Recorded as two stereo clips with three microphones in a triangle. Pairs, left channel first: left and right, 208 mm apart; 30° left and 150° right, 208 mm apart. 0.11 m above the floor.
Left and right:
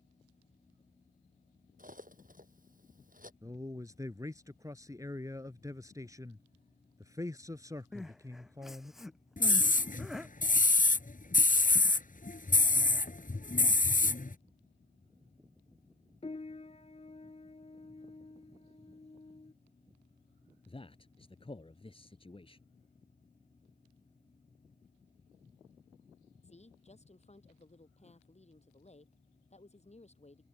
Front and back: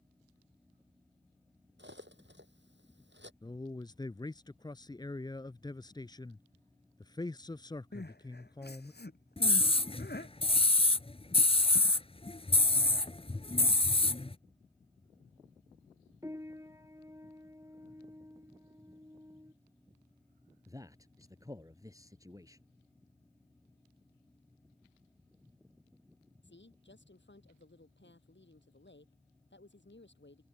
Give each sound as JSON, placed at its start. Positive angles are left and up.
{"t": 1.8, "sound": "cutlery clinking", "azimuth_deg": -135}
{"t": 3.4, "sound": "a man speaking", "azimuth_deg": -25}
{"t": 7.9, "sound": "crying", "azimuth_deg": 0}
{"t": 9.4, "sound": "a scream", "azimuth_deg": 75}
{"t": 16.2, "sound": "a piano", "azimuth_deg": 140}
{"t": 20.7, "sound": "a man speaking", "azimuth_deg": 145}
{"t": 26.4, "sound": "a woman speaking", "azimuth_deg": 35}